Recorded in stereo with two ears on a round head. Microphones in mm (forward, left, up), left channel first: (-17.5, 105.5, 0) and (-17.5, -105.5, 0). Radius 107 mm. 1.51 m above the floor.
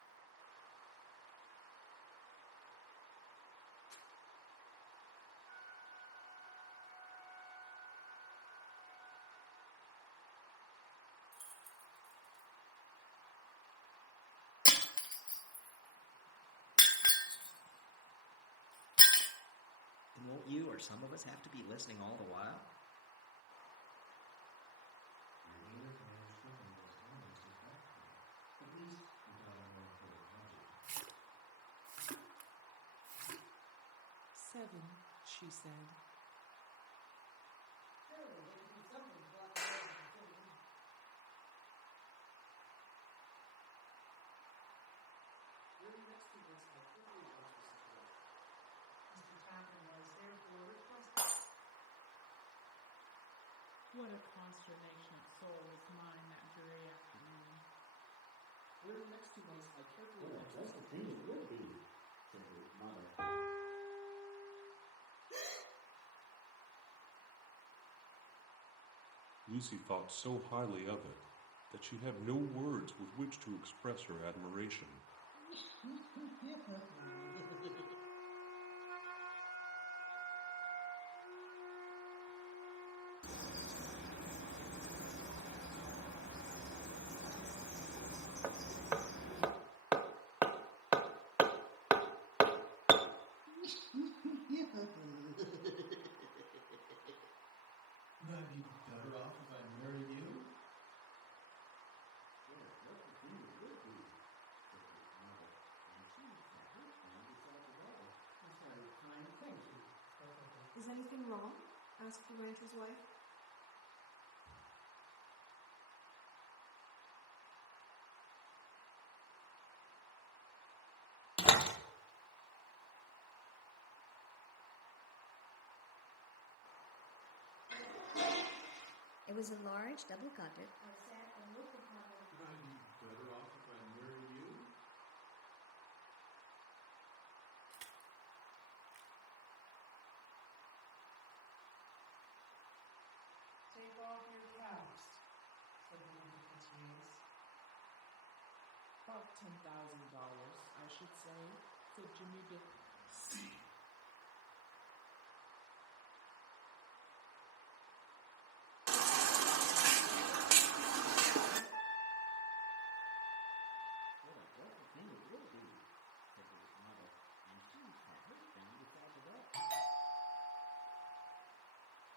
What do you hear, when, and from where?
3.9 s crumpling: 75° left (ahead or behind), 1.4 m
5.5 s a flute: 5° left (ahead or behind), 3 m
11.3 s keys jangling: centre (ahead or behind), 1.1 m
14.7 s breaking glass: 20° left (ahead or behind), 0.7 m
20.1 s a man speaking: 50° left (ahead or behind), 0.8 m
25.4 s a man speaking: 40° left (ahead or behind), 3 m
30.8 s a splash: 35° right (ahead or behind), 0.5 m
34.4 s a woman speaking: 50° right (ahead or behind), 0.6 m
38.0 s a man speaking: 15° right (ahead or behind), 5.5 m
39.5 s a clap: 40° left (ahead or behind), 2 m
45.8 s a man speaking: 40° right (ahead or behind), 4.5 m
49.1 s a woman speaking: 15° left (ahead or behind), 4 m
51.2 s breaking glass: 10° left (ahead or behind), 3.5 m
53.9 s a woman speaking: 55° left (ahead or behind), 0.7 m
58.8 s a man speaking: 20° left (ahead or behind), 3 m
60.2 s a man speaking: 30° right (ahead or behind), 1.4 m
63.2 s a piano: 10° right (ahead or behind), 1.8 m
65.3 s a gasp: 25° left (ahead or behind), 2 m
69.5 s a man speaking: 25° right (ahead or behind), 0.7 m
75.3 s laughter: 25° left (ahead or behind), 1.7 m
76.9 s a flute: 40° right (ahead or behind), 6 m
83.2 s a bird: 60° left (ahead or behind), 2.5 m
88.4 s hammering: 5° right (ahead or behind), 0.7 m
93.5 s laughter: 40° right (ahead or behind), 1.0 m
98.2 s a man speaking: 30° right (ahead or behind), 4 m
102.5 s a man speaking: 80° left, 2.5 m
109.4 s a man speaking: 30° left (ahead or behind), 2 m
110.8 s a woman speaking: 85° left, 1.7 m
114.5 s a cupboard door: 15° left (ahead or behind), 4 m
121.4 s a door slam: 25° left (ahead or behind), 0.9 m
127.7 s a toilet flushing: 45° left (ahead or behind), 2.5 m
129.3 s a woman speaking: 40° left (ahead or behind), 0.6 m
130.8 s a woman speaking: 5° right (ahead or behind), 3.5 m
132.3 s a man speaking: 10° right (ahead or behind), 4 m
137.7 s crushing: 35° right (ahead or behind), 1.3 m
143.7 s a woman speaking: 15° left (ahead or behind), 4 m
149.1 s a woman speaking: 20° right (ahead or behind), 0.9 m
152.7 s whispering: 5° left (ahead or behind), 3 m
158.9 s a baby crying: 60° right (ahead or behind), 0.7 m
161.7 s a trumpet: 30° left (ahead or behind), 2 m
164.2 s a man speaking: 70° left (ahead or behind), 1.2 m
169.5 s a doorbell: 40° right (ahead or behind), 6 m